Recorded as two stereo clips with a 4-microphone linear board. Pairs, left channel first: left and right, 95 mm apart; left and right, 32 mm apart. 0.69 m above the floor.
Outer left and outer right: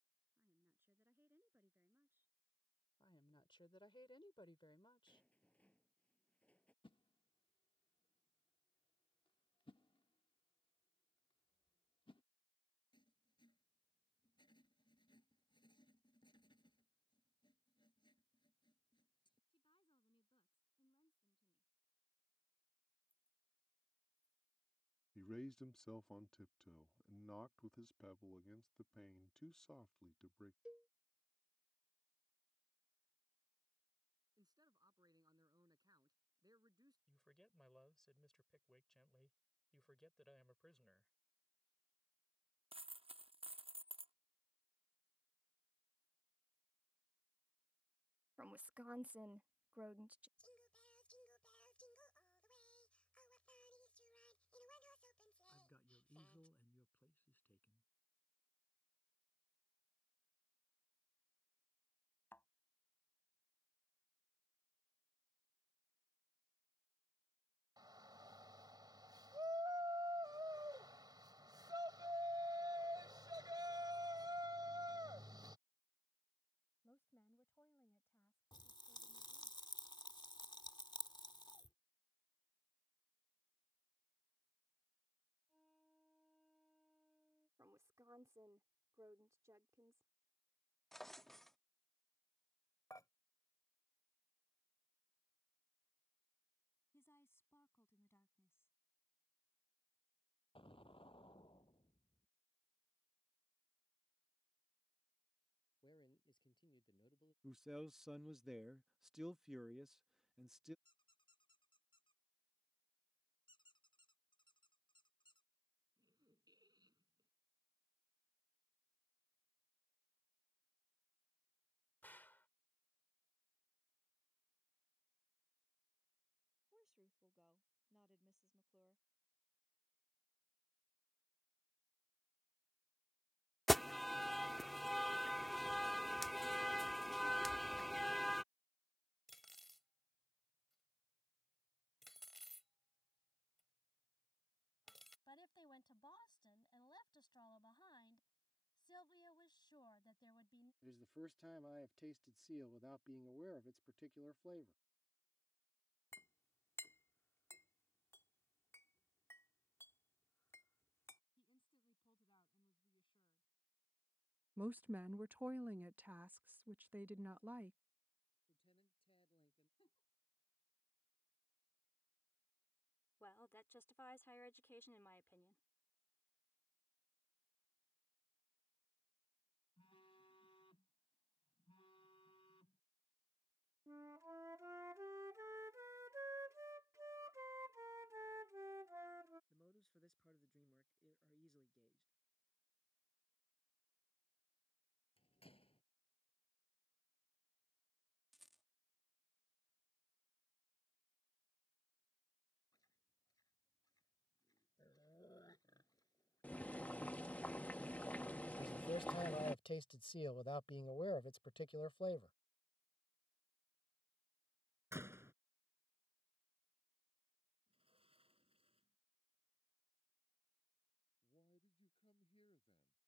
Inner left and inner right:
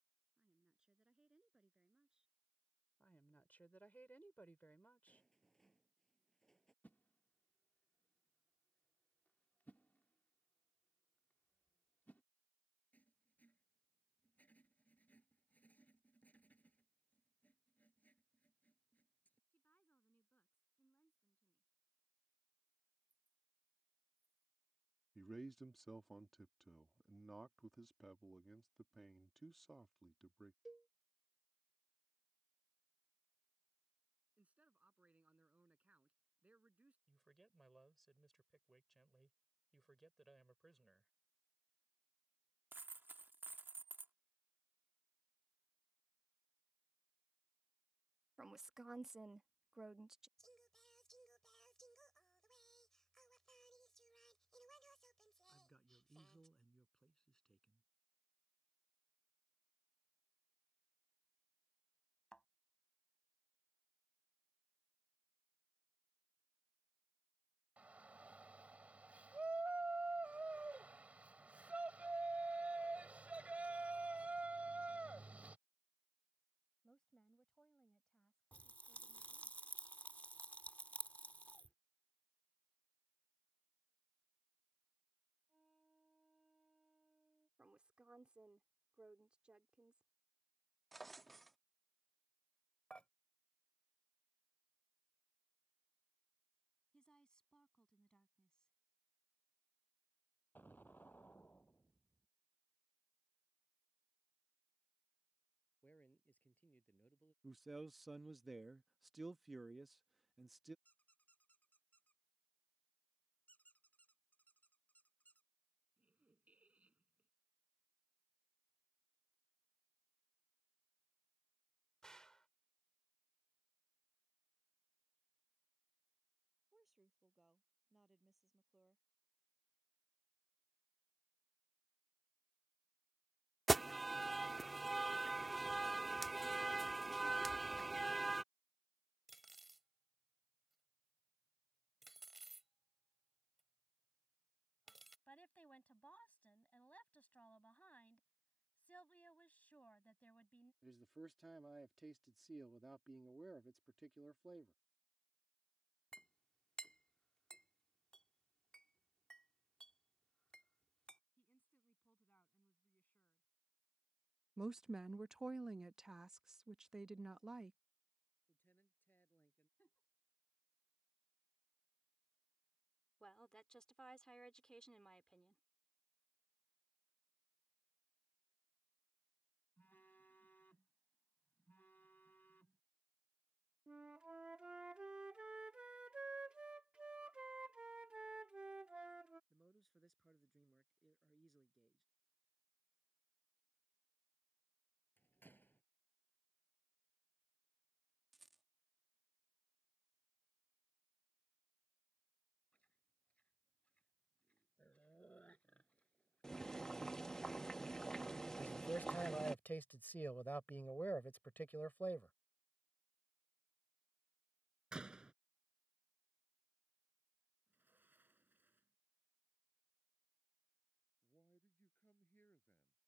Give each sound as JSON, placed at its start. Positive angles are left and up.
{"t": 0.4, "sound": "a woman speaking", "side_deg": -25}
{"t": 3.0, "sound": "a woman speaking", "side_deg": 60}
{"t": 5.1, "sound": "a rattle", "side_deg": 15}
{"t": 6.8, "sound": "a whoosh", "side_deg": 65}
{"t": 12.9, "sound": "writing", "side_deg": 55}
{"t": 19.5, "sound": "a woman speaking", "side_deg": 65}
{"t": 23.1, "sound": "keys jangling", "side_deg": -75}
{"t": 25.1, "sound": "a man speaking", "side_deg": 5}
{"t": 30.6, "sound": "a cowbell", "side_deg": -10}
{"t": 34.4, "sound": "a man speaking", "side_deg": -45}
{"t": 37.1, "sound": "a man speaking", "side_deg": 5}
{"t": 42.7, "sound": "a dropped coin", "side_deg": -80}
{"t": 48.4, "sound": "a woman speaking", "side_deg": -15}
{"t": 50.4, "sound": "singing", "side_deg": 15}
{"t": 55.5, "sound": "a man speaking", "side_deg": 20}
{"t": 62.3, "sound": "a thud", "side_deg": 20}
{"t": 67.8, "sound": "a shout", "side_deg": -45}
{"t": 76.8, "sound": "a woman speaking", "side_deg": 25}
{"t": 78.5, "sound": "a pop", "side_deg": 50}
{"t": 85.5, "sound": "a flute", "side_deg": 0}
{"t": 87.6, "sound": "a woman speaking", "side_deg": -35}
{"t": 90.9, "sound": "a drawer", "side_deg": 5}
{"t": 92.9, "sound": "dishes clattering", "side_deg": 40}
{"t": 96.9, "sound": "a woman speaking", "side_deg": 25}
{"t": 100.5, "sound": "an explosion", "side_deg": 70}
{"t": 105.8, "sound": "a man speaking", "side_deg": 55}
{"t": 107.4, "sound": "a man speaking", "side_deg": -5}
{"t": 110.8, "sound": "a squeak", "side_deg": 60}
{"t": 116.0, "sound": "a squeak", "side_deg": -45}
{"t": 122.0, "sound": "a gunshot", "side_deg": 20}
{"t": 126.7, "sound": "a woman speaking", "side_deg": -5}
{"t": 133.7, "sound": "an alarm", "side_deg": 0}
{"t": 139.3, "sound": "cutlery clinking", "side_deg": 0}
{"t": 145.3, "sound": "a woman speaking", "side_deg": 50}
{"t": 150.8, "sound": "a man speaking", "side_deg": 0}
{"t": 156.1, "sound": "a clink", "side_deg": 25}
{"t": 161.4, "sound": "a woman speaking", "side_deg": 60}
{"t": 164.6, "sound": "a woman speaking", "side_deg": -20}
{"t": 168.5, "sound": "a man speaking", "side_deg": 75}
{"t": 169.8, "sound": "a giggle", "side_deg": 80}
{"t": 173.2, "sound": "a woman speaking", "side_deg": 25}
{"t": 179.8, "sound": "a phone buzzing", "side_deg": 75}
{"t": 183.9, "sound": "a flute", "side_deg": -35}
{"t": 189.5, "sound": "a man speaking", "side_deg": 5}
{"t": 195.2, "sound": "a door slam", "side_deg": 90}
{"t": 198.3, "sound": "a rattle", "side_deg": 0}
{"t": 202.7, "sound": "chewing", "side_deg": 40}
{"t": 206.4, "sound": "boiling", "side_deg": 15}
{"t": 208.6, "sound": "a man speaking", "side_deg": 70}
{"t": 214.9, "sound": "a door slam", "side_deg": -25}
{"t": 217.7, "sound": "a sliding door", "side_deg": -85}
{"t": 221.2, "sound": "a man speaking", "side_deg": 75}